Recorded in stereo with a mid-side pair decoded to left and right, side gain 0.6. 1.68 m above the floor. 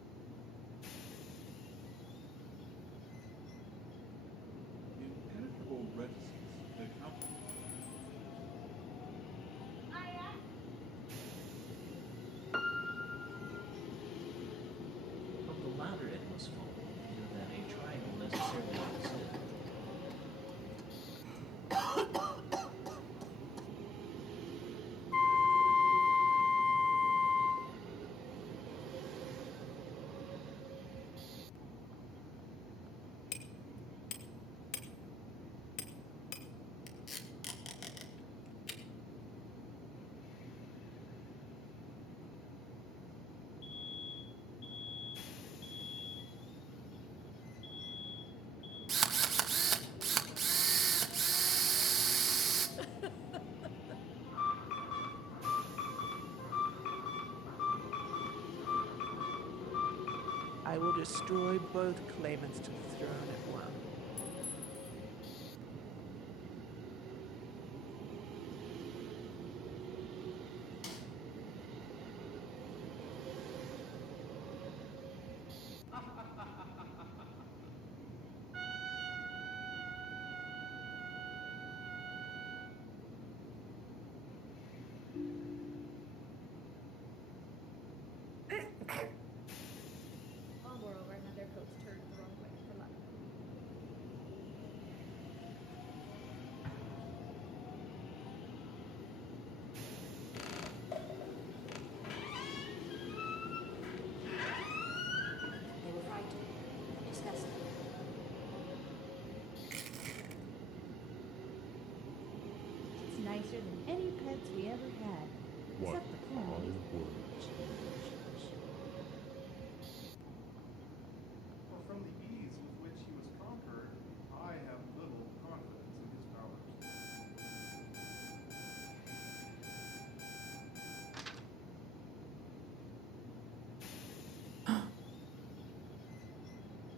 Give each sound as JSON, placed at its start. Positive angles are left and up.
{"t": 5.0, "sound": "a man speaking", "azimuth_deg": -40, "distance_m": 2.5}
{"t": 7.2, "sound": "a clink", "azimuth_deg": 55, "distance_m": 6.0}
{"t": 9.9, "sound": "a child speaking", "azimuth_deg": -10, "distance_m": 3.0}
{"t": 12.5, "sound": "a piano", "azimuth_deg": -5, "distance_m": 1.9}
{"t": 15.5, "sound": "a man speaking", "azimuth_deg": -25, "distance_m": 3.0}
{"t": 18.3, "sound": "a cough", "azimuth_deg": -10, "distance_m": 1.5}
{"t": 25.1, "sound": "a flute", "azimuth_deg": 35, "distance_m": 0.7}
{"t": 33.3, "sound": "hammering", "azimuth_deg": 65, "distance_m": 2.5}
{"t": 36.9, "sound": "tape being pulled", "azimuth_deg": 35, "distance_m": 3.0}
{"t": 43.6, "sound": "a fire alarm", "azimuth_deg": 60, "distance_m": 6.0}
{"t": 48.9, "sound": "a drill", "azimuth_deg": -35, "distance_m": 2.0}
{"t": 52.8, "sound": "a giggle", "azimuth_deg": 55, "distance_m": 0.7}
{"t": 54.3, "sound": "an alarm", "azimuth_deg": 60, "distance_m": 7.5}
{"t": 60.6, "sound": "a woman speaking", "azimuth_deg": -60, "distance_m": 0.7}
{"t": 64.2, "sound": "a clink", "azimuth_deg": 50, "distance_m": 3.5}
{"t": 70.8, "sound": "a snare drum", "azimuth_deg": 30, "distance_m": 6.0}
{"t": 75.9, "sound": "laughter", "azimuth_deg": 25, "distance_m": 9.0}
{"t": 78.5, "sound": "a trumpet", "azimuth_deg": -40, "distance_m": 6.5}
{"t": 85.1, "sound": "a ringtone", "azimuth_deg": 45, "distance_m": 2.5}
{"t": 88.5, "sound": "a sneeze", "azimuth_deg": -45, "distance_m": 0.9}
{"t": 90.6, "sound": "a woman speaking", "azimuth_deg": -25, "distance_m": 1.9}
{"t": 96.6, "sound": "an explosion", "azimuth_deg": 15, "distance_m": 5.5}
{"t": 100.3, "sound": "a squeak", "azimuth_deg": 50, "distance_m": 3.0}
{"t": 105.8, "sound": "a woman speaking", "azimuth_deg": 10, "distance_m": 5.5}
{"t": 109.6, "sound": "crushing", "azimuth_deg": -50, "distance_m": 4.0}
{"t": 113.0, "sound": "a woman speaking", "azimuth_deg": -35, "distance_m": 1.3}
{"t": 115.8, "sound": "a man speaking", "azimuth_deg": -40, "distance_m": 0.8}
{"t": 121.7, "sound": "a man speaking", "azimuth_deg": 70, "distance_m": 4.5}
{"t": 126.8, "sound": "an alarm clock", "azimuth_deg": 65, "distance_m": 9.5}
{"t": 131.1, "sound": "crumpling", "azimuth_deg": -15, "distance_m": 1.3}
{"t": 134.7, "sound": "a gasp", "azimuth_deg": -65, "distance_m": 0.7}